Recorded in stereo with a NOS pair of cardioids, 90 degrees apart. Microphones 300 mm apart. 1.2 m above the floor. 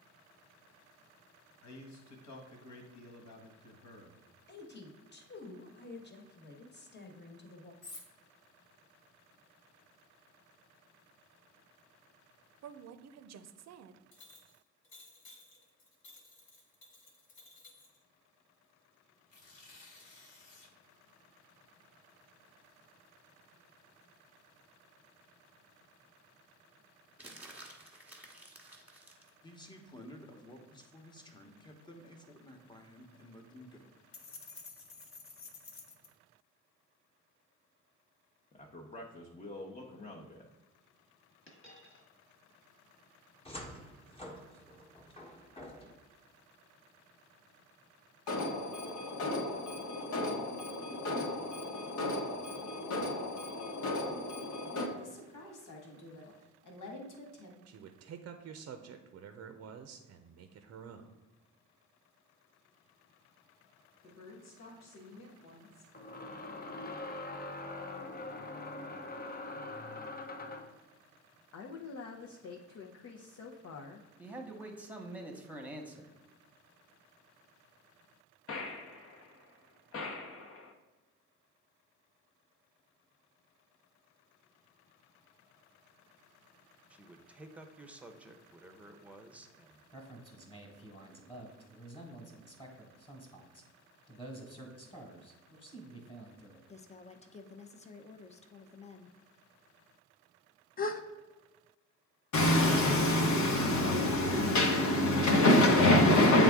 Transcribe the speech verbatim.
I used to talk a great deal about it to her. Eighty-two, I ejaculated, staggering to the wall. For what you have just said. D C plundered of what was for his turn, kept them a fortnight by him, and let them go. After breakfast, we'll look around a bit. She would take up your subject, whatever it was, and make it her own. The birds stopped singing at once. I wouldn't allow the stake to increase so far. You had to wait some minutes for an answer. She would take up your subject, whatever it was, and... Reference was made a few lines above to the resemblance of the spectral sunspots to those of certain stars, which seemed to be failing through it. Isval went to give the necessary orders to one of the men.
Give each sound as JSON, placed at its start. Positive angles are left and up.
{"t": 1.6, "sound": "a man speaking", "azimuth_deg": 60, "distance_m": 1.6}
{"t": 4.5, "sound": "a woman speaking", "azimuth_deg": 35, "distance_m": 1.3}
{"t": 7.8, "sound": "cutlery clinking", "azimuth_deg": 55, "distance_m": 1.5}
{"t": 12.6, "sound": "a woman speaking", "azimuth_deg": -55, "distance_m": 0.6}
{"t": 14.1, "sound": "a clink", "azimuth_deg": 70, "distance_m": 1.9}
{"t": 19.3, "sound": "tearing paper", "azimuth_deg": 65, "distance_m": 1.5}
{"t": 27.2, "sound": "crumpling", "azimuth_deg": -5, "distance_m": 1.3}
{"t": 29.4, "sound": "a man speaking", "azimuth_deg": 15, "distance_m": 1.0}
{"t": 34.1, "sound": "keys jangling", "azimuth_deg": 45, "distance_m": 0.9}
{"t": 38.5, "sound": "a man speaking", "azimuth_deg": 20, "distance_m": 0.8}
{"t": 41.5, "sound": "a dropped coin", "azimuth_deg": 45, "distance_m": 1.5}
{"t": 43.5, "sound": "a cupboard door", "azimuth_deg": 20, "distance_m": 1.2}
{"t": 48.3, "sound": "an alarm", "azimuth_deg": 70, "distance_m": 1.2}
{"t": 55.0, "sound": "a woman speaking", "azimuth_deg": 70, "distance_m": 1.8}
{"t": 57.7, "sound": "a man speaking", "azimuth_deg": -50, "distance_m": 0.6}
{"t": 64.0, "sound": "a woman speaking", "azimuth_deg": 70, "distance_m": 1.6}
{"t": 65.9, "sound": "a squeak", "azimuth_deg": 30, "distance_m": 0.7}
{"t": 71.5, "sound": "a woman speaking", "azimuth_deg": 55, "distance_m": 0.7}
{"t": 74.2, "sound": "a man speaking", "azimuth_deg": -5, "distance_m": 1.2}
{"t": 78.5, "sound": "a gunshot", "azimuth_deg": 50, "distance_m": 0.9}
{"t": 86.9, "sound": "a man speaking", "azimuth_deg": -5, "distance_m": 0.8}
{"t": 89.9, "sound": "a man speaking", "azimuth_deg": 15, "distance_m": 1.5}
{"t": 96.7, "sound": "a woman speaking", "azimuth_deg": 20, "distance_m": 0.6}
{"t": 100.8, "sound": "a gasp", "azimuth_deg": 30, "distance_m": 0.7}
{"t": 102.3, "sound": "hammering", "azimuth_deg": 65, "distance_m": 1.0}